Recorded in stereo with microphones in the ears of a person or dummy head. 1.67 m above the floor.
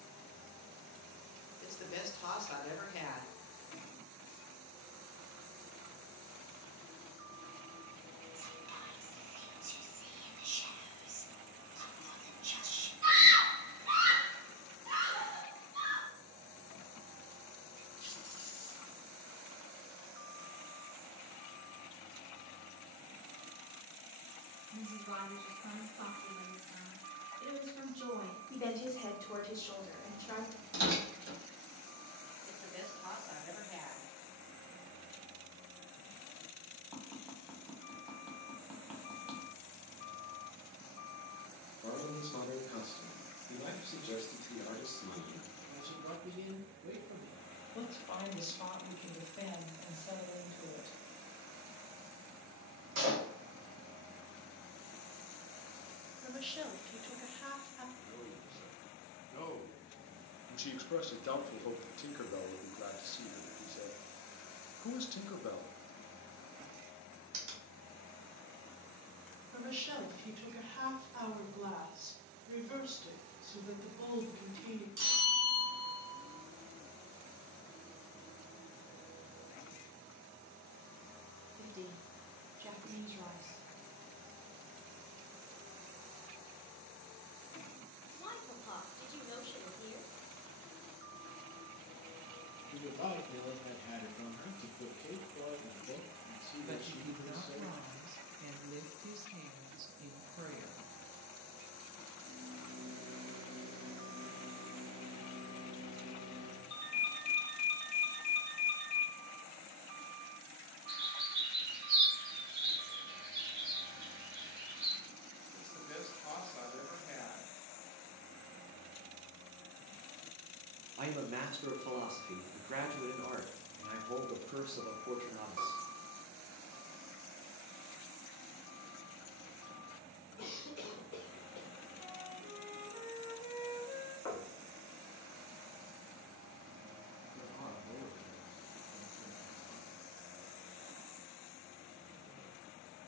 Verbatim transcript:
It's the best toss I've ever had. Sometimes the things you see in the shadows are more than just shadows. Missus Rogers was crying softly by this time, but it was from joy. He bent his head toward his shoulder and tried to... It's the best toss I've ever had. Following his modern custom, he might have suggested to the artist's mind, "As you brought me in, wait for me. Let's find a spot we can defend and settle into it." From a shelf, he took a half-apple. No, sir. No. When she expressed a doubtful hope that Tinkerbell would be glad to see her, he said, "Who is Tinkerbell?" From a shelf, he took a half-hour glass, reversed it so that the bulb containing... Fifteen. Japanese rice. Why, Papa? Did you know she was here? He would like, if I had had it from her, to put Kate Croy in a book and see but what she could not say. Rise and lift his hands in prayer. It's the best toss I've ever had. I am a master of philosophy, a graduate in art, and I hold the purse of a Fortunatus. There are lower jokes than put on the top.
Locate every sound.
1.6 s a man speaking: 70° left (ahead or behind), 0.8 m
8.3 s whispering: 80° right, 0.7 m
13.0 s a scream: 15° right (ahead or behind), 1.3 m
18.0 s keys jangling: 60° left (ahead or behind), 1.1 m
24.7 s a woman speaking: 80° right, 1.2 m
28.5 s a woman speaking: 15° left (ahead or behind), 0.7 m
30.7 s tearing paper: 65° right (ahead or behind), 0.9 m
32.4 s a man speaking: centre (ahead or behind), 0.9 m
36.9 s tapping: 5° right (ahead or behind), 0.7 m
41.8 s a man speaking: 30° left (ahead or behind), 0.5 m
45.6 s a man speaking: 75° right (ahead or behind), 0.6 m
47.7 s a woman speaking: 35° left (ahead or behind), 0.9 m
53.0 s a door slam: 50° right (ahead or behind), 0.8 m
56.2 s a woman speaking: centre (ahead or behind), 0.5 m
58.0 s a man speaking: 25° left (ahead or behind), 0.5 m
60.5 s a man speaking: 85° left, 0.5 m
67.3 s a finger snap: 65° right (ahead or behind), 1.0 m
69.5 s a woman speaking: 70° right (ahead or behind), 1.2 m
75.0 s a bell: 80° right, 1.3 m
81.6 s a woman speaking: 10° right (ahead or behind), 0.5 m
88.1 s a woman speaking: 20° left (ahead or behind), 0.7 m
92.7 s a man speaking: 55° left (ahead or behind), 0.8 m
96.6 s a woman speaking: 45° right (ahead or behind), 0.5 m
102.2 s a microwave: 25° left (ahead or behind), 0.5 m
106.7 s a ringtone: 10° left (ahead or behind), 1.0 m
110.9 s a bird: 60° right (ahead or behind), 0.6 m
115.5 s a man speaking: 10° left (ahead or behind), 0.8 m
121.0 s a man speaking: 45° right (ahead or behind), 0.5 m
125.6 s a piano: 40° right (ahead or behind), 0.7 m
130.4 s a cough: 50° left (ahead or behind), 0.7 m
132.0 s a flute: 35° left (ahead or behind), 0.9 m
134.2 s knocking: 20° left (ahead or behind), 0.6 m
137.3 s a man speaking: 85° right, 1.3 m